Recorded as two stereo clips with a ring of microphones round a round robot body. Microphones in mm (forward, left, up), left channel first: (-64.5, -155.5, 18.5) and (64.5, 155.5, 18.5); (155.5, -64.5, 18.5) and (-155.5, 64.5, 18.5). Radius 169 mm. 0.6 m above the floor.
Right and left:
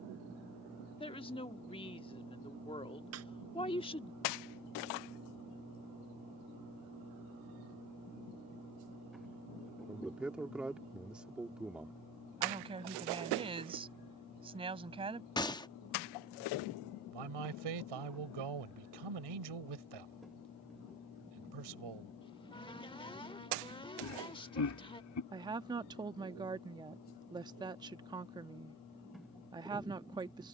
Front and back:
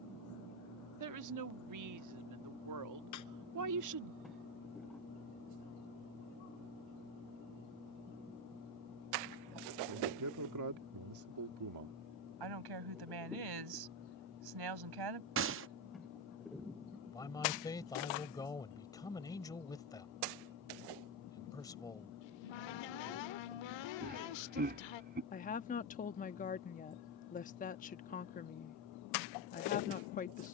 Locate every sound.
1.0 s a woman speaking: 175° left
3.1 s a snare drum: 20° left
9.9 s a man speaking: 155° left
12.4 s a woman speaking: 140° left
15.4 s a gunshot: 175° left
17.1 s a man speaking: 55° left
22.2 s a cupboard door: 35° right
24.0 s laughter: 145° right
25.3 s a woman speaking: 5° left